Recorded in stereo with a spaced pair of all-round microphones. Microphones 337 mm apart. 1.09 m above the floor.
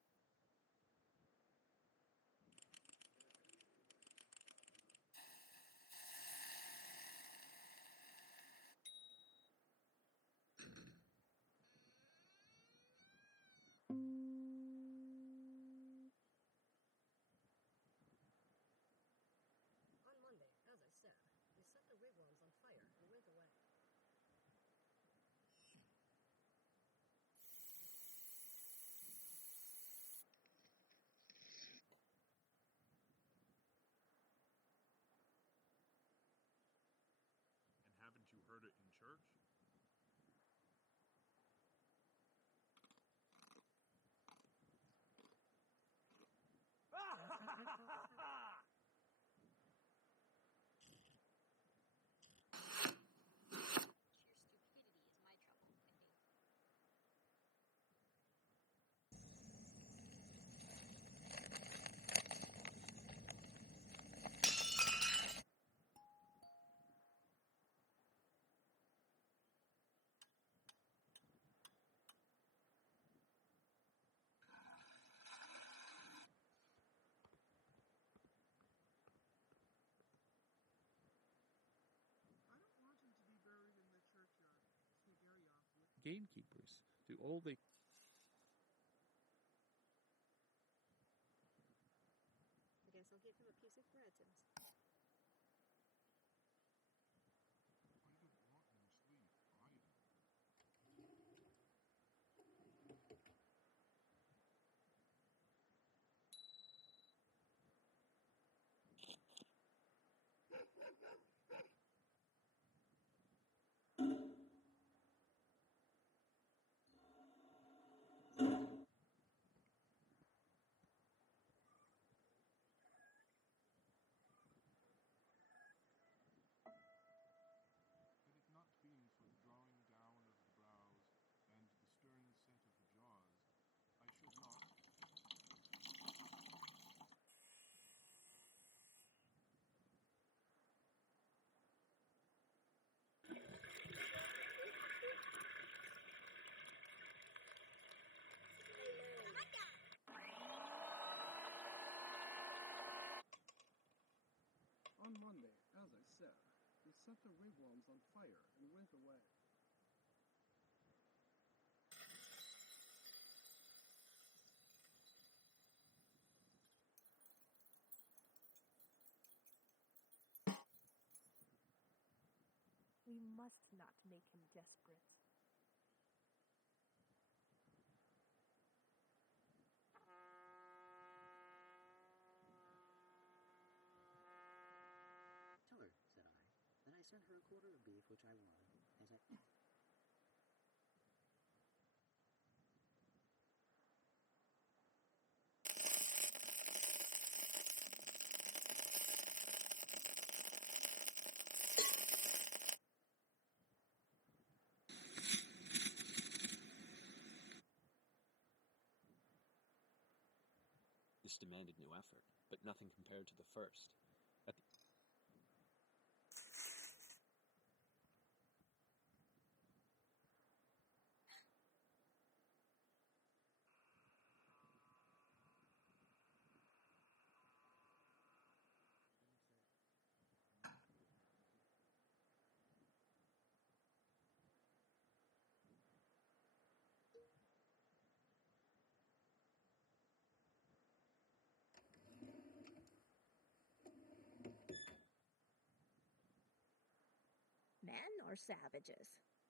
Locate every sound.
2.5 s a bell: 45° left (ahead or behind)
5.1 s a hiss: 30° left (ahead or behind)
8.8 s a bicycle bell: 75° left (ahead or behind)
10.6 s a door slam: 45° right (ahead or behind)
13.9 s a guitar: centre (ahead or behind)
20.0 s a man speaking: 40° right (ahead or behind)
25.5 s a thud: 50° right (ahead or behind)
27.4 s a hiss: 70° right (ahead or behind)
30.3 s tearing paper: 25° left (ahead or behind)
31.9 s a pop: 15° right (ahead or behind)
37.8 s a man speaking: centre (ahead or behind)
42.8 s chewing: 60° left (ahead or behind)
46.9 s laughter: 10° right (ahead or behind)
50.8 s tearing paper: 20° left (ahead or behind)
52.5 s chopping: 50° right (ahead or behind)
54.1 s a woman speaking: 65° left (ahead or behind)
59.1 s crumpling: 25° left (ahead or behind)
64.4 s dishes clattering: 5° left (ahead or behind)
66.0 s a doorbell: 70° right (ahead or behind)
70.2 s cutlery clinking: 40° right (ahead or behind)
74.4 s a toilet flushing: 55° right (ahead or behind)
76.4 s footsteps: 70° right (ahead or behind); by 80.0 s 40° right (ahead or behind)
80.1 s a drawer: 60° left (ahead or behind)
82.5 s a woman speaking: 55° left (ahead or behind)
86.0 s a man speaking: 35° right (ahead or behind)
87.7 s an explosion: 55° left (ahead or behind)
92.9 s a woman speaking: 40° right (ahead or behind)
94.6 s writing: 75° left (ahead or behind)
98.0 s a man speaking: 70° left (ahead or behind)
100.6 s a drawer: 25° left (ahead or behind)
106.3 s a bicycle bell: 60° left (ahead or behind)
109.0 s scissors: 20° right (ahead or behind)
110.5 s a dog barking: 55° left (ahead or behind)
114.0 s hammering: 15° left (ahead or behind)
119.2 s footsteps: 25° right (ahead or behind); by 122.5 s 35° right (ahead or behind)
121.5 s a squeak: 35° right (ahead or behind)
126.7 s a piano: 5° right (ahead or behind)
128.3 s a man speaking: centre (ahead or behind)
134.1 s dripping: 20° left (ahead or behind)
137.3 s sawing: 5° right (ahead or behind)
143.2 s a toilet flushing: 35° right (ahead or behind)
150.1 s a blender: 5° right (ahead or behind)
153.3 s a dropped coin: 20° left (ahead or behind)
155.0 s a man speaking: 50° left (ahead or behind)
161.9 s dishes clattering: 35° right (ahead or behind)
167.0 s keys jangling: 70° right (ahead or behind)
170.5 s a snare drum: 80° left
173.1 s a woman speaking: 5° left (ahead or behind)
179.9 s a trumpet: 5° right (ahead or behind)
185.7 s a man speaking: 45° right (ahead or behind)
189.3 s a whoosh: 75° right (ahead or behind)
195.7 s frying: 20° right (ahead or behind)
201.8 s a cowbell: 25° left (ahead or behind)
204.9 s a bird: 35° right (ahead or behind)
211.2 s a man speaking: 15° left (ahead or behind)
214.7 s a dropped coin: 80° right
216.3 s an explosion: 5° left (ahead or behind)
217.7 s footsteps: 80° left; by 221.2 s 70° left (ahead or behind)
221.3 s a gasp: 65° left (ahead or behind)
223.7 s a buzzer: 60° right (ahead or behind)
229.2 s a man speaking: 30° right (ahead or behind)
230.6 s a door slam: 55° right (ahead or behind)
237.1 s a cowbell: 10° left (ahead or behind)
241.7 s a drawer: 25° left (ahead or behind)
244.7 s a squeak: 20° right (ahead or behind)
247.8 s a woman speaking: 30° left (ahead or behind)